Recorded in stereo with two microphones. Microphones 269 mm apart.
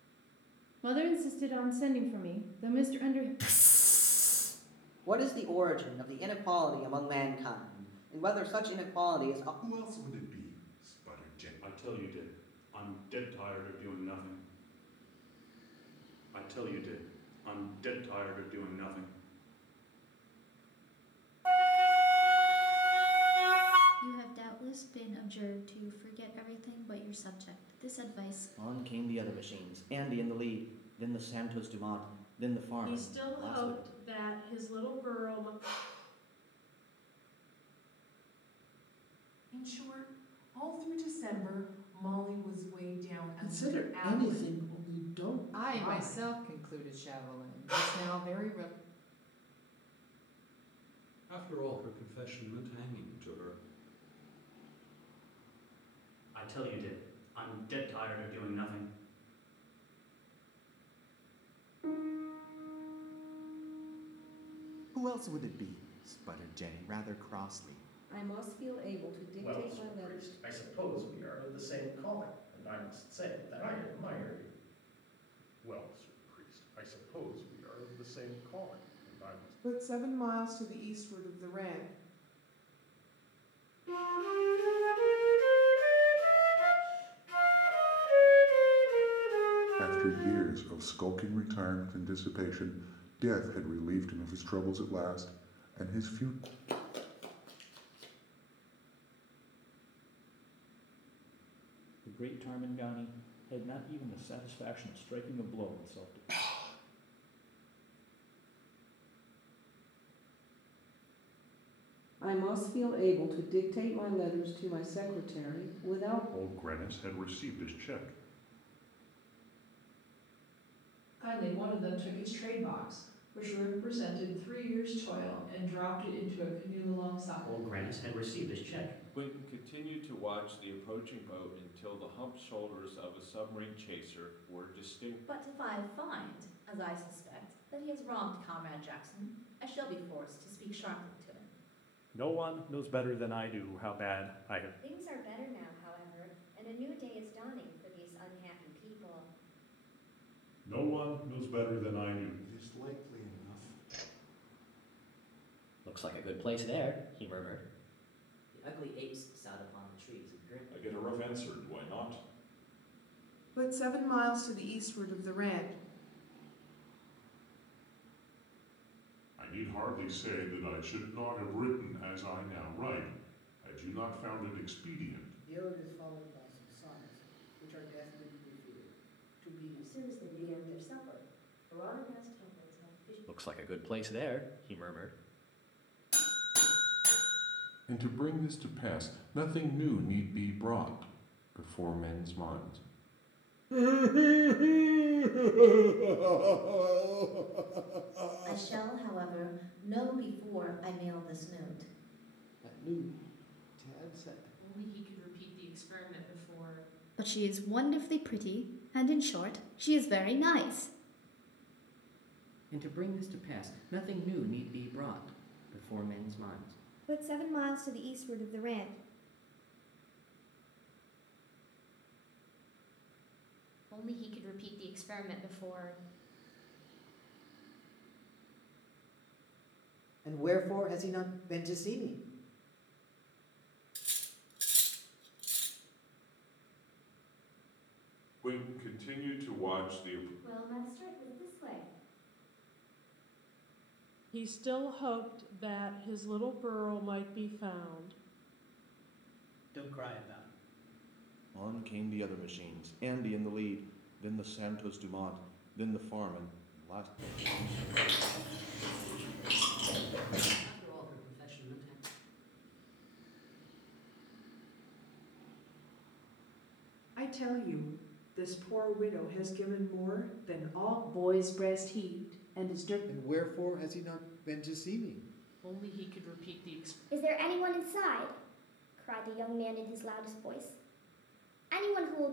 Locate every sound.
0.8 s a woman speaking: 30° right (ahead or behind), 0.7 m
3.4 s a hiss: 50° left (ahead or behind), 0.7 m
5.1 s a man speaking: 15° right (ahead or behind), 1.0 m
9.6 s a man speaking: 40° right (ahead or behind), 2.5 m
11.6 s a man speaking: 25° left (ahead or behind), 2.0 m
16.3 s a man speaking: 45° right (ahead or behind), 1.7 m
21.4 s a flute: 5° right (ahead or behind), 0.6 m
24.0 s a woman speaking: 45° left (ahead or behind), 0.8 m
28.6 s a man speaking: 25° right (ahead or behind), 0.8 m
32.8 s a woman speaking: 70° left (ahead or behind), 1.4 m
35.6 s breathing: 65° left (ahead or behind), 3.5 m
39.5 s a woman speaking: 10° right (ahead or behind), 3 m
43.4 s a woman speaking: 65° left (ahead or behind), 1.4 m
45.5 s a woman speaking: 10° right (ahead or behind), 0.8 m
47.7 s breathing: 5° left (ahead or behind), 1.8 m
51.3 s a man speaking: 75° left (ahead or behind), 2.0 m
56.3 s a man speaking: 80° left, 4.5 m
61.8 s a piano: 45° right (ahead or behind), 0.9 m
65.0 s a man speaking: 15° right (ahead or behind), 0.5 m
68.1 s a woman speaking: 35° right (ahead or behind), 2 m
69.4 s a man speaking: 50° left (ahead or behind), 4.5 m
75.6 s a man speaking: 5° left (ahead or behind), 2.5 m
79.6 s a woman speaking: 15° right (ahead or behind), 0.9 m
83.9 s a flute: 65° right (ahead or behind), 2.5 m
89.8 s a man speaking: 15° right (ahead or behind), 0.7 m
96.4 s running footsteps: 25° left (ahead or behind), 1.1 m; by 98.1 s 70° left (ahead or behind), 1.9 m
102.0 s a man speaking: 25° left (ahead or behind), 0.6 m
106.3 s breathing: 35° right (ahead or behind), 0.7 m
112.2 s a woman speaking: 20° left (ahead or behind), 1.1 m
116.3 s a man speaking: 5° left (ahead or behind), 0.9 m
121.2 s a woman speaking: 60° left (ahead or behind), 4 m
127.4 s a man speaking: 70° left (ahead or behind), 3 m
129.2 s a man speaking: 20° left (ahead or behind), 1.0 m
135.3 s a woman speaking: 40° right (ahead or behind), 2 m
142.1 s a man speaking: 10° left (ahead or behind), 0.6 m
144.8 s a woman speaking: 25° right (ahead or behind), 3.5 m
150.7 s a man speaking: 30° left (ahead or behind), 2.5 m
152.4 s a man speaking: 60° left (ahead or behind), 1.6 m
153.9 s a whoosh: 55° right (ahead or behind), 0.7 m
155.8 s a man speaking: 20° left (ahead or behind), 0.9 m
158.5 s a man speaking: 45° left (ahead or behind), 2.0 m
160.7 s a man speaking: 30° left (ahead or behind), 1.5 m
163.6 s a woman speaking: 60° left (ahead or behind), 1.0 m
169.4 s a man speaking: 25° right (ahead or behind), 1.8 m
175.5 s a man speaking: 55° left (ahead or behind), 1.9 m
179.8 s a woman speaking: 40° left (ahead or behind), 3.5 m
183.3 s a man speaking: centre (ahead or behind), 0.5 m
186.1 s a buzzer: 40° left (ahead or behind), 3 m
187.9 s a man speaking: 15° left (ahead or behind), 0.8 m
193.7 s laughter: 25° right (ahead or behind), 0.6 m
198.4 s a woman speaking: 40° right (ahead or behind), 2.5 m
202.6 s a man speaking: 15° left (ahead or behind), 1.3 m
204.6 s a woman speaking: 80° left, 3.5 m
207.2 s a woman speaking: 40° left (ahead or behind), 0.6 m
212.7 s a man speaking: 45° right (ahead or behind), 0.7 m
217.1 s a woman speaking: 30° right (ahead or behind), 0.5 m
223.9 s a woman speaking: 5° right (ahead or behind), 1.1 m
230.2 s a man speaking: 10° left (ahead or behind), 1.1 m
233.9 s cutlery clinking: 45° right (ahead or behind), 0.7 m
238.4 s a man speaking: 15° left (ahead or behind), 2.0 m
240.4 s a woman speaking: 70° left (ahead or behind), 4 m
244.3 s a woman speaking: 20° right (ahead or behind), 0.5 m
249.7 s a man speaking: 10° left (ahead or behind), 1.5 m
251.5 s a man speaking: 25° right (ahead or behind), 0.6 m
257.2 s chewing: 50° left (ahead or behind), 3 m
260.6 s a man speaking: 65° right (ahead or behind), 2.5 m
262.0 s crumpling: 15° left (ahead or behind), 1.0 m
267.2 s a woman speaking: 60° left (ahead or behind), 1.6 m
271.1 s a woman speaking: 10° left (ahead or behind), 0.7 m
273.1 s a man speaking: 35° left (ahead or behind), 0.7 m
275.6 s a woman speaking: 5° right (ahead or behind), 1.1 m
277.1 s a woman speaking: 30° right (ahead or behind), 1.0 m